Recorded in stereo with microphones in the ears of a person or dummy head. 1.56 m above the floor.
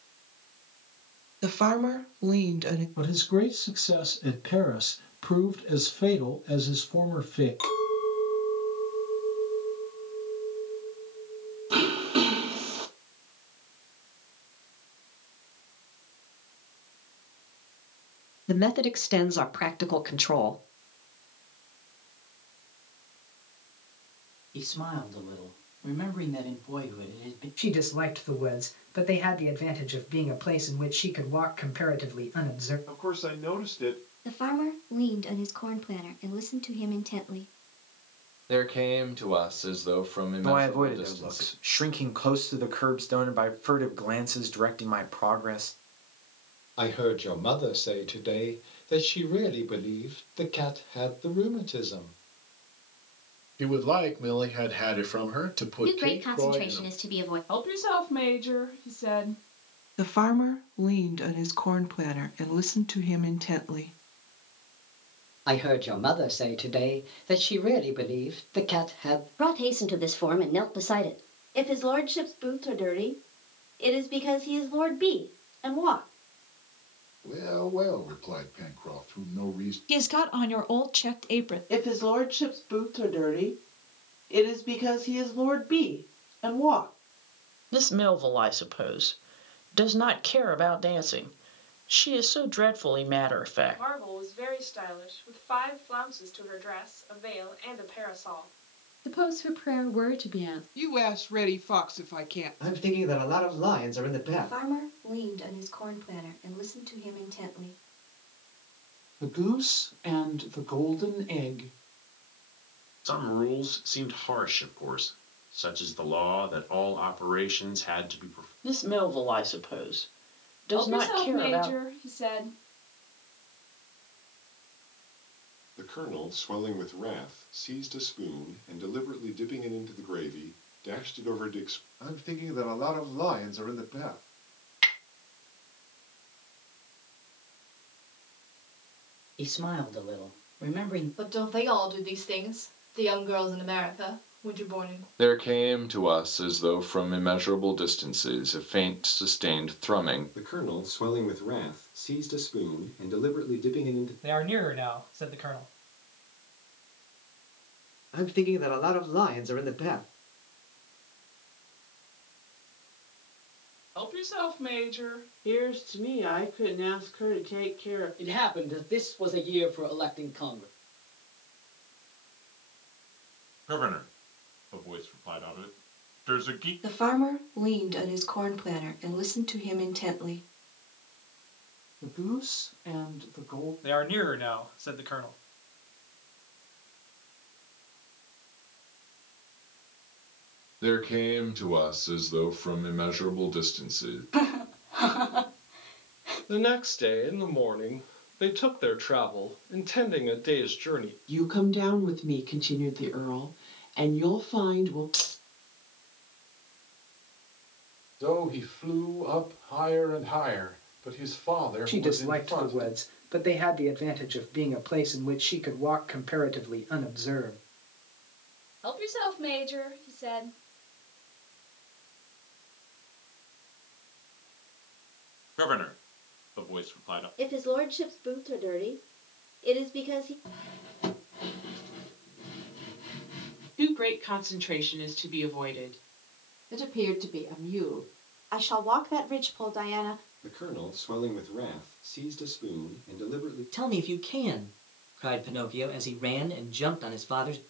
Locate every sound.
1.4 s a woman speaking: 55° right (ahead or behind), 0.8 m
3.0 s a man speaking: 65° left (ahead or behind), 1.4 m
7.6 s a clink: 55° left (ahead or behind), 0.9 m
11.7 s throat clearing: 25° right (ahead or behind), 0.6 m
18.5 s a man speaking: 55° left (ahead or behind), 0.7 m
24.5 s a man speaking: 15° left (ahead or behind), 2.5 m
27.6 s a man speaking: 60° left (ahead or behind), 1.4 m
32.9 s a man speaking: 10° left (ahead or behind), 1.1 m
34.2 s a woman speaking: 45° left (ahead or behind), 0.8 m
38.5 s a man speaking: 30° right (ahead or behind), 0.8 m
40.4 s a man speaking: 40° right (ahead or behind), 0.7 m
46.8 s a man speaking: 30° left (ahead or behind), 1.5 m
53.6 s a man speaking: 20° right (ahead or behind), 1.4 m
55.9 s a woman speaking: 60° left (ahead or behind), 0.8 m
57.5 s a woman speaking: 60° left (ahead or behind), 0.8 m
60.0 s a woman speaking: 50° left (ahead or behind), 0.6 m
65.5 s a man speaking: 5° right (ahead or behind), 1.1 m
69.4 s a woman speaking: 5° left (ahead or behind), 1.2 m
71.5 s a woman speaking: 5° left (ahead or behind), 2.5 m
77.2 s a man speaking: 10° left (ahead or behind), 3 m
79.9 s a woman speaking: 40° left (ahead or behind), 0.7 m
81.7 s a woman speaking: 10° left (ahead or behind), 1.8 m
87.7 s a woman speaking: 70° right (ahead or behind), 0.6 m
93.8 s a woman speaking: 5° right (ahead or behind), 3.5 m
99.0 s a woman speaking: 55° left (ahead or behind), 0.8 m
100.8 s a woman speaking: 50° left (ahead or behind), 0.7 m
102.6 s a man speaking: 20° left (ahead or behind), 1.8 m
104.3 s a woman speaking: 10° left (ahead or behind), 2.5 m
109.2 s a woman speaking: 10° right (ahead or behind), 3 m
113.0 s a man speaking: 70° left (ahead or behind), 1.2 m
118.6 s a woman speaking: 10° left (ahead or behind), 2.0 m
120.7 s a woman speaking: 15° left (ahead or behind), 1.7 m
125.8 s a man speaking: centre (ahead or behind), 1.8 m
132.0 s a man speaking: 15° left (ahead or behind), 1.3 m
134.8 s tapping: centre (ahead or behind), 3 m
139.4 s a man speaking: 5° left (ahead or behind), 3 m
141.2 s a woman speaking: 10° right (ahead or behind), 1.9 m
145.2 s a man speaking: 10° right (ahead or behind), 0.6 m
150.3 s a man speaking: 70° left (ahead or behind), 1.1 m
154.2 s a man speaking: 25° right (ahead or behind), 1.0 m
158.1 s a man speaking: 50° left (ahead or behind), 0.8 m
163.9 s a woman speaking: 5° right (ahead or behind), 3 m
165.4 s a woman speaking: 70° left (ahead or behind), 1.1 m
168.2 s a man speaking: 10° right (ahead or behind), 2.5 m
173.7 s a man speaking: 30° right (ahead or behind), 1.0 m
176.8 s a woman speaking: centre (ahead or behind), 2.0 m
182.0 s a woman speaking: 10° left (ahead or behind), 1.3 m
183.8 s a man speaking: 85° left, 1.0 m
190.8 s a man speaking: 25° right (ahead or behind), 2 m
194.3 s laughter: 5° right (ahead or behind), 3.5 m
196.5 s a man speaking: 45° left (ahead or behind), 0.6 m
201.3 s a woman speaking: 25° left (ahead or behind), 2 m
205.1 s a dropped coin: 20° left (ahead or behind), 2 m
208.2 s a man speaking: 5° right (ahead or behind), 3.5 m
211.9 s a man speaking: 20° right (ahead or behind), 0.8 m
218.8 s a woman speaking: 20° right (ahead or behind), 3 m
225.6 s a man speaking: 80° left, 0.8 m
227.4 s a woman speaking: 20° right (ahead or behind), 3.5 m
230.4 s cutlery clinking: 40° left (ahead or behind), 1.8 m
233.8 s a woman speaking: 10° left (ahead or behind), 2.5 m
236.7 s a woman speaking: 25° right (ahead or behind), 2.5 m
238.5 s a woman speaking: 20° right (ahead or behind), 1.1 m
240.4 s a man speaking: 15° right (ahead or behind), 3 m
243.7 s a man speaking: 30° right (ahead or behind), 1.7 m